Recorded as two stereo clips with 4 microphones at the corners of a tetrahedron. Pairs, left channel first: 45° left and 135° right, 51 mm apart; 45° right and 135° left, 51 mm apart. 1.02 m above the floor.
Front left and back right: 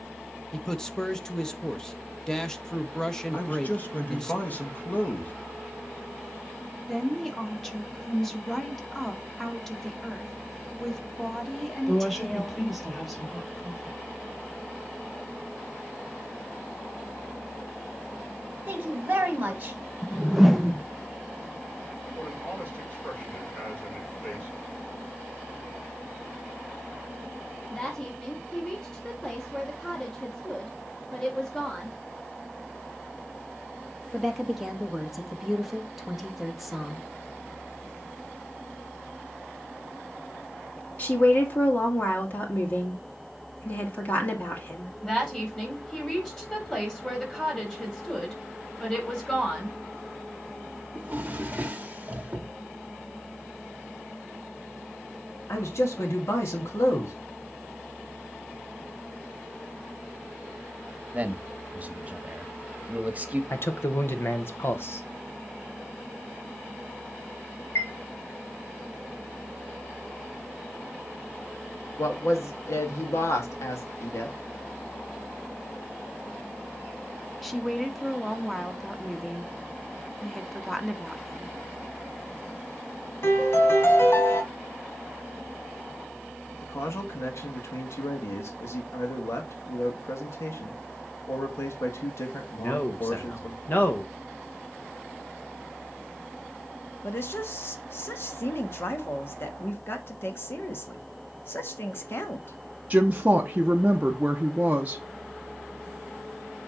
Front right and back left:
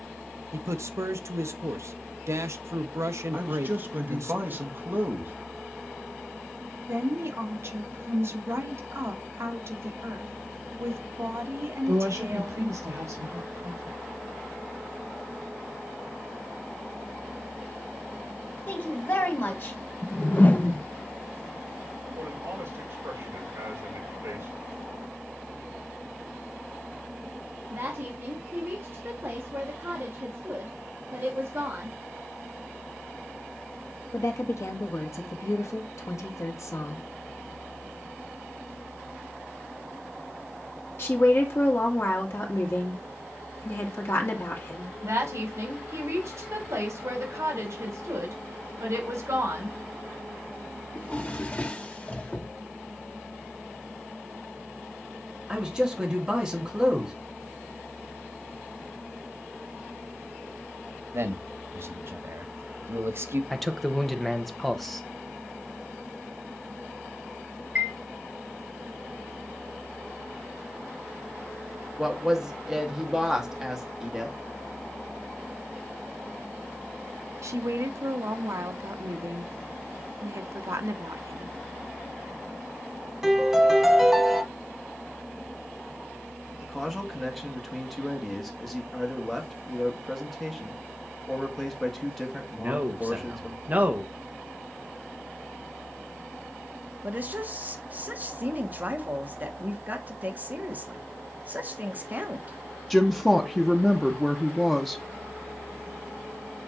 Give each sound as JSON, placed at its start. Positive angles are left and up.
{"t": 0.5, "sound": "a man speaking", "azimuth_deg": 125, "distance_m": 0.8}
{"t": 3.3, "sound": "a man speaking", "azimuth_deg": 95, "distance_m": 1.6}
{"t": 6.9, "sound": "a woman speaking", "azimuth_deg": 130, "distance_m": 1.4}
{"t": 11.9, "sound": "a woman speaking", "azimuth_deg": 135, "distance_m": 3.5}
{"t": 18.7, "sound": "a woman speaking", "azimuth_deg": -75, "distance_m": 2.0}
{"t": 20.0, "sound": "a whoosh", "azimuth_deg": -50, "distance_m": 0.5}
{"t": 22.1, "sound": "a man speaking", "azimuth_deg": 105, "distance_m": 5.5}
{"t": 27.7, "sound": "a woman speaking", "azimuth_deg": 120, "distance_m": 1.2}
{"t": 34.1, "sound": "a woman speaking", "azimuth_deg": -50, "distance_m": 1.4}
{"t": 41.0, "sound": "a woman speaking", "azimuth_deg": -10, "distance_m": 2.0}
{"t": 45.0, "sound": "a woman speaking", "azimuth_deg": 120, "distance_m": 4.0}
{"t": 51.0, "sound": "a drawer", "azimuth_deg": -90, "distance_m": 0.9}
{"t": 55.5, "sound": "a man speaking", "azimuth_deg": 65, "distance_m": 2.0}
{"t": 61.1, "sound": "a man speaking", "azimuth_deg": 165, "distance_m": 1.0}
{"t": 63.5, "sound": "a man speaking", "azimuth_deg": 40, "distance_m": 1.1}
{"t": 67.8, "sound": "a chime", "azimuth_deg": 80, "distance_m": 1.5}
{"t": 72.0, "sound": "a woman speaking", "azimuth_deg": 55, "distance_m": 2.0}
{"t": 77.4, "sound": "a woman speaking", "azimuth_deg": 135, "distance_m": 1.1}
{"t": 83.2, "sound": "a piano", "azimuth_deg": 50, "distance_m": 1.4}
{"t": 86.6, "sound": "a man speaking", "azimuth_deg": 40, "distance_m": 1.9}
{"t": 92.6, "sound": "a man speaking", "azimuth_deg": 90, "distance_m": 1.0}
{"t": 97.0, "sound": "a woman speaking", "azimuth_deg": 80, "distance_m": 1.3}
{"t": 102.9, "sound": "a woman speaking", "azimuth_deg": -130, "distance_m": 0.7}